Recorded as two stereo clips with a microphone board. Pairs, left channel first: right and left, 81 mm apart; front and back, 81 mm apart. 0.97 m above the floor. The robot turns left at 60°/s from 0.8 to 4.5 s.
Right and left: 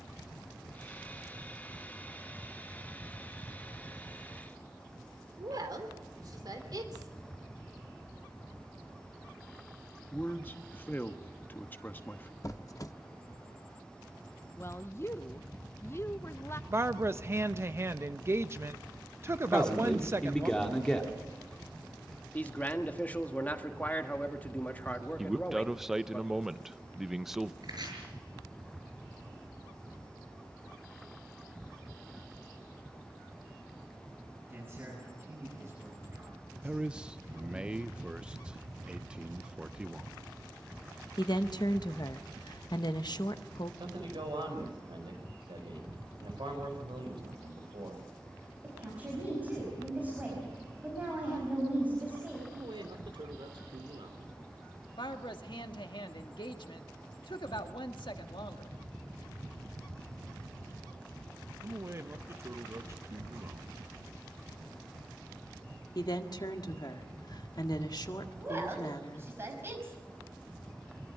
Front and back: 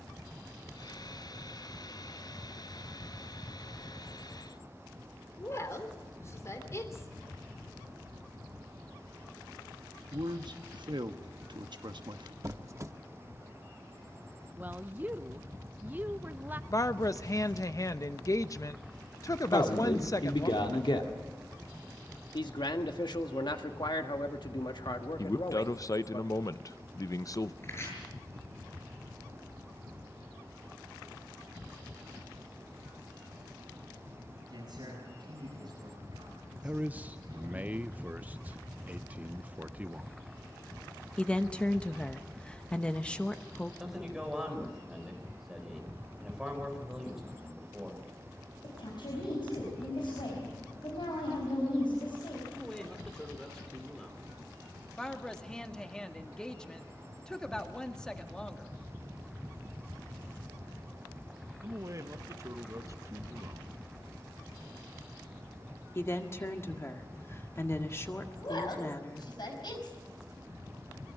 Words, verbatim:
Well, she said, it's... Words fail to express my feelings. Well, you, you were lucky. Barbara's hand-to-hand engagement took about Probably one second. He began again. These grand officials were not required, however, to do much hard work. He whipped out of sight in a moment, leaving Sylvie. Paris, May first, eighteen forty-one. He then turned to her, and in a short poke... Something to go on with, said he, in a far more familiar than before. I should need to, in this way, but now I have no means of saving. Barbara's hand-to-hand engagement took about one second longer. Come away and let the turtle doves cruise along. He then turned to her, and in a short, cold manner...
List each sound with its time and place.
5.4 s a woman speaking: 55° left, 3.5 m
10.1 s a man speaking: 155° right, 1.0 m
12.4 s a squeak: 130° right, 0.7 m
14.6 s a woman speaking: 125° right, 0.6 m
16.7 s a woman speaking: 40° left, 0.8 m
19.5 s a man speaking: 10° right, 2.5 m
22.3 s a man speaking: 20° right, 1.6 m
25.2 s a man speaking: 5° left, 0.6 m
27.6 s chopping: 60° left, 8 m
34.5 s a man speaking: 150° left, 9 m
36.6 s a man speaking: 150° left, 0.5 m
41.2 s a woman speaking: 75° right, 1.0 m
43.8 s a man speaking: 95° left, 5 m
48.6 s a woman speaking: 20° left, 5 m
52.5 s a man speaking: 85° left, 3 m
55.0 s a woman speaking: 80° right, 1.7 m
61.6 s a man speaking: 140° left, 1.1 m
66.0 s a woman speaking: 55° right, 1.8 m
68.4 s a woman speaking: 30° left, 5 m